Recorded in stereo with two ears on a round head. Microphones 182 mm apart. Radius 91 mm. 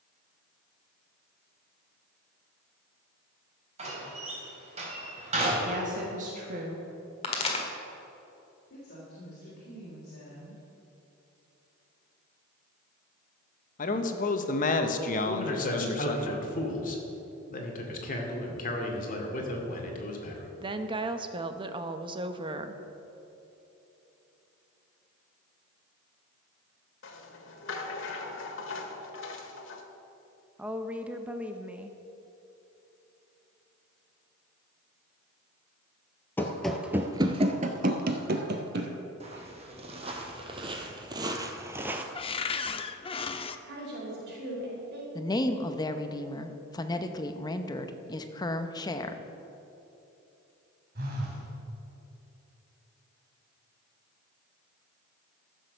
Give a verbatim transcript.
Yes, it was true. I don't suppose the maddest geologist ever saw it. Then Giles felt that all was over. Oh, reader, believe me. The name of their redeemer, phonetically rendered, is Kerm Sher.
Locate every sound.
3.8 s a door slam: 35° right (ahead or behind), 3.5 m
5.6 s a woman speaking: 40° right (ahead or behind), 1.5 m
7.2 s a pop: 30° left (ahead or behind), 1.8 m
8.7 s a woman speaking: 55° left (ahead or behind), 3 m
13.8 s a man speaking: 40° left (ahead or behind), 0.9 m
15.3 s a man speaking: 45° left (ahead or behind), 2 m
20.6 s a woman speaking: 25° right (ahead or behind), 0.7 m
27.0 s a rattle: 65° left (ahead or behind), 1.3 m
30.6 s a woman speaking: 5° right (ahead or behind), 0.7 m
36.4 s running footsteps: 10° left (ahead or behind), 1.2 m; by 38.9 s 55° right (ahead or behind), 1.8 m
39.2 s footsteps: 30° right (ahead or behind), 2.0 m; by 42.0 s 5° right (ahead or behind), 0.9 m
42.1 s a cupboard door: 30° left (ahead or behind), 0.6 m
43.7 s a woman speaking: 60° right (ahead or behind), 4 m
45.1 s a woman speaking: 20° left (ahead or behind), 0.7 m
51.0 s a phone buzzing: 50° right (ahead or behind), 2.5 m